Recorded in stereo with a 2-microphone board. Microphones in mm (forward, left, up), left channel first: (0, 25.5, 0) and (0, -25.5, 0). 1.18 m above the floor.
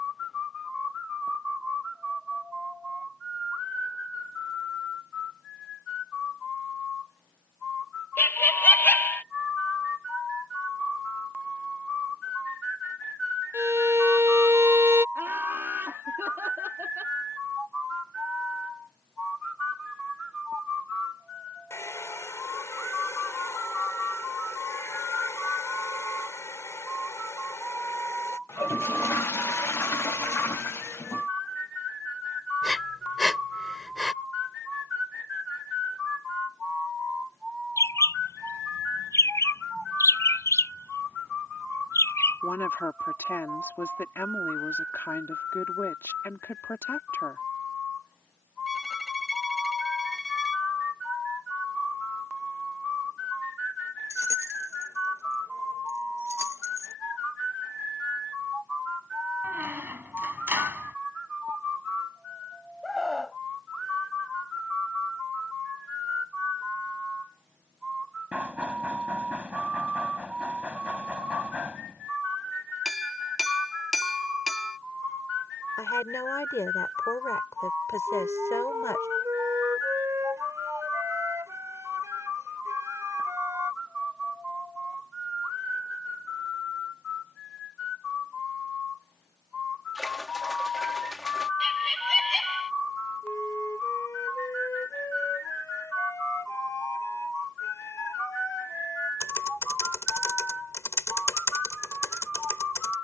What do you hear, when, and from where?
8.2 s laughter: 40° left (ahead or behind)
13.5 s a violin: 55° right (ahead or behind)
15.2 s laughter: 45° right (ahead or behind)
21.7 s a hair dryer: 70° left (ahead or behind)
28.5 s a toilet flushing: 55° left (ahead or behind)
32.6 s breathing: 5° left (ahead or behind)
37.8 s a bird: 65° left (ahead or behind)
42.4 s a woman speaking: 50° left (ahead or behind)
48.7 s a violin: centre (ahead or behind)
54.1 s keys jangling: 60° right (ahead or behind)
59.4 s a squeak: 40° right (ahead or behind)
62.8 s a scream: 5° left (ahead or behind)
68.3 s knocking: 25° right (ahead or behind)
72.8 s a clink: 5° right (ahead or behind)
75.8 s a woman speaking: 80° left
78.1 s a flute: 70° right (ahead or behind)
90.0 s a splash: 5° left (ahead or behind)
91.6 s laughter: 5° left (ahead or behind)
93.2 s a flute: 75° left (ahead or behind)
99.2 s typing on a keyboard: 60° left (ahead or behind)